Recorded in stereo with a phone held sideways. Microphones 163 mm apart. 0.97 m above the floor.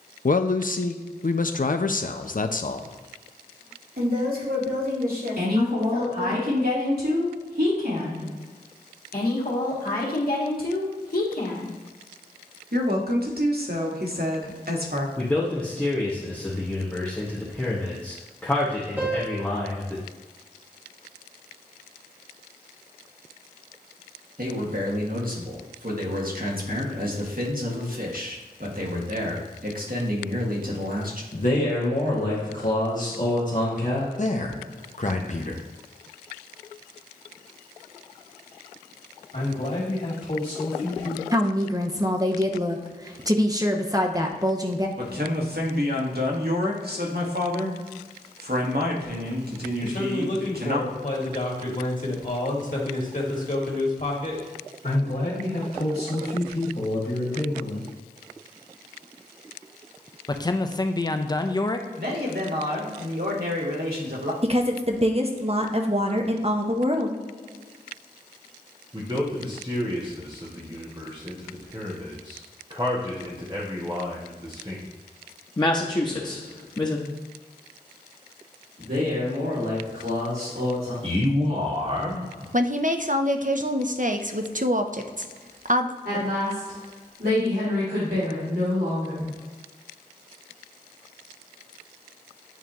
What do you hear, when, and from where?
0.2 s a man speaking: 55° left (ahead or behind), 0.5 m
4.0 s a woman speaking: 65° right (ahead or behind), 2 m
5.4 s a woman speaking: 70° right (ahead or behind), 3 m
9.1 s a woman speaking: 65° left (ahead or behind), 2 m
12.7 s a woman speaking: 70° right (ahead or behind), 1.3 m
15.2 s a man speaking: 10° left (ahead or behind), 1.3 m
19.0 s a piano: 10° right (ahead or behind), 1.6 m
24.4 s a man speaking: 60° right (ahead or behind), 1.5 m
31.3 s a man speaking: 55° left (ahead or behind), 1.6 m
34.2 s a man speaking: 50° left (ahead or behind), 0.8 m
39.3 s a man speaking: 55° left (ahead or behind), 1.8 m
41.3 s a woman speaking: 20° right (ahead or behind), 0.7 m
45.0 s a man speaking: 75° right (ahead or behind), 1.4 m
49.8 s a man speaking: 55° left (ahead or behind), 1.7 m
54.8 s a man speaking: 65° left (ahead or behind), 2.5 m
60.3 s a man speaking: 25° left (ahead or behind), 0.5 m
62.0 s a man speaking: 75° right (ahead or behind), 1.9 m
64.4 s a woman speaking: 40° right (ahead or behind), 0.8 m
68.9 s a man speaking: 30° right (ahead or behind), 1.3 m
75.6 s a woman speaking: 25° left (ahead or behind), 0.8 m
78.8 s a man speaking: 70° right (ahead or behind), 3 m
81.0 s a man speaking: 35° right (ahead or behind), 1.8 m
82.5 s a woman speaking: 50° right (ahead or behind), 0.5 m
86.0 s a woman speaking: 75° right (ahead or behind), 2.5 m